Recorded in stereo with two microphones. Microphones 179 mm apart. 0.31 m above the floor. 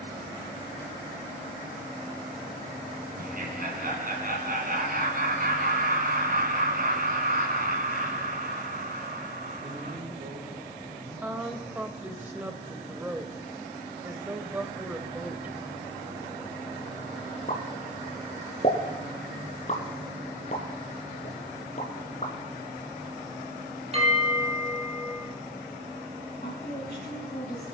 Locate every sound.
3.2 s laughter: 55° right (ahead or behind), 3 m
9.6 s a man speaking: 45° right (ahead or behind), 7 m
11.2 s a woman speaking: 10° right (ahead or behind), 1.0 m
17.5 s a pop: 45° left (ahead or behind), 1.4 m
23.9 s a bell: 35° right (ahead or behind), 4 m
26.4 s a woman speaking: 55° left (ahead or behind), 3 m